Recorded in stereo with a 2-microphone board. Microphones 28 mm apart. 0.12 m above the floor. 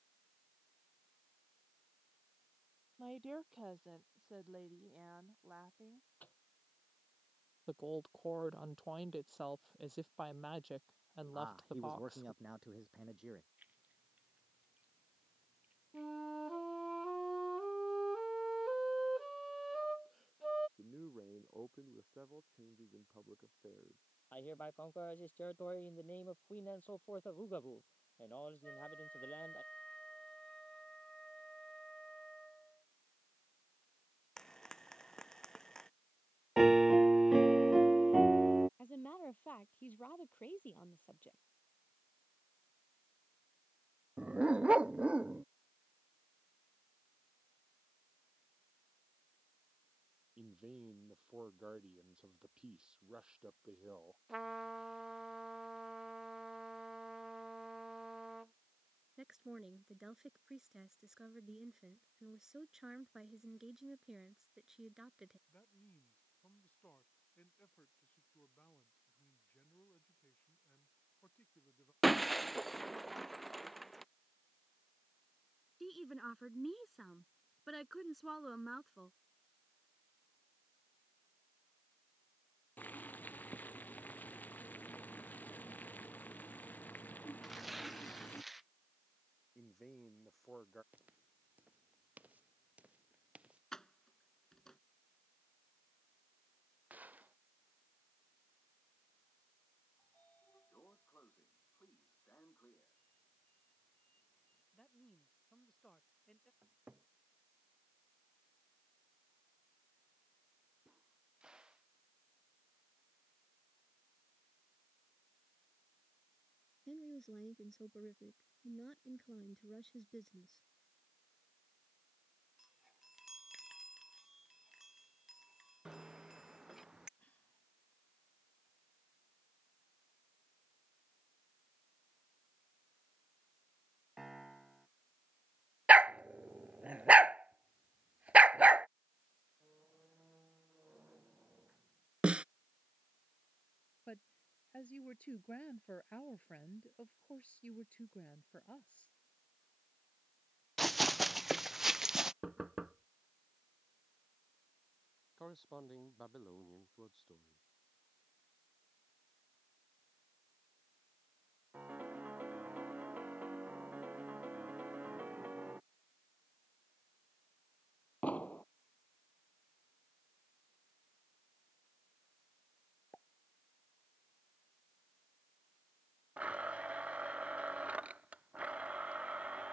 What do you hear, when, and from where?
3.0 s a woman speaking: 10° right (ahead or behind); by 6.1 s 40° right (ahead or behind)
6.2 s a microwave: 70° left (ahead or behind)
7.7 s a woman speaking: centre (ahead or behind)
11.3 s a man speaking: 25° right (ahead or behind)
13.6 s keys jangling: 65° right (ahead or behind)
15.9 s a flute: 5° right (ahead or behind)
20.8 s a man speaking: 40° right (ahead or behind)
24.3 s a man speaking: 70° left (ahead or behind)
28.6 s a flute: 25° left (ahead or behind)
34.4 s frying: 25° left (ahead or behind)
36.6 s a piano: 15° right (ahead or behind)
38.8 s a woman speaking: 65° left (ahead or behind)
44.2 s a dog barking: 40° right (ahead or behind)
50.4 s a man speaking: 25° right (ahead or behind)
54.3 s a trumpet: 15° right (ahead or behind)
59.2 s a woman speaking: 20° right (ahead or behind)
65.5 s a man speaking: 60° left (ahead or behind)
72.0 s breaking glass: 5° left (ahead or behind)
75.8 s a woman speaking: centre (ahead or behind)
82.8 s boiling: 85° left
87.4 s tearing paper: 5° right (ahead or behind)
89.5 s a man speaking: 5° left (ahead or behind)
90.9 s footsteps: 85° right; by 93.6 s 45° right (ahead or behind)
93.7 s keys jangling: 20° left (ahead or behind)
96.9 s a gunshot: 70° right (ahead or behind)
100.0 s a sliding door: 85° left
104.7 s a man speaking: 15° left (ahead or behind)
106.6 s a cupboard door: 75° right (ahead or behind)
110.8 s a crack: 30° right (ahead or behind)
116.9 s a woman speaking: 10° left (ahead or behind)
122.6 s a chime: 10° right (ahead or behind)
125.8 s a bicycle bell: 20° right (ahead or behind)
127.2 s whispering: 60° left (ahead or behind)
134.2 s a piano: 5° right (ahead or behind)
135.9 s a dog barking: 50° right (ahead or behind)
139.6 s a squeak: 30° right (ahead or behind)
142.2 s a snare drum: 45° right (ahead or behind)
144.1 s a woman speaking: 50° left (ahead or behind)
150.8 s running footsteps: 5° left (ahead or behind); by 152.3 s 20° right (ahead or behind)
152.4 s knocking: 20° right (ahead or behind)
155.4 s a man speaking: centre (ahead or behind)
161.7 s a piano: 70° right (ahead or behind)
168.2 s an explosion: 55° left (ahead or behind)
173.1 s a pop: 55° left (ahead or behind)
176.4 s a blender: 50° right (ahead or behind)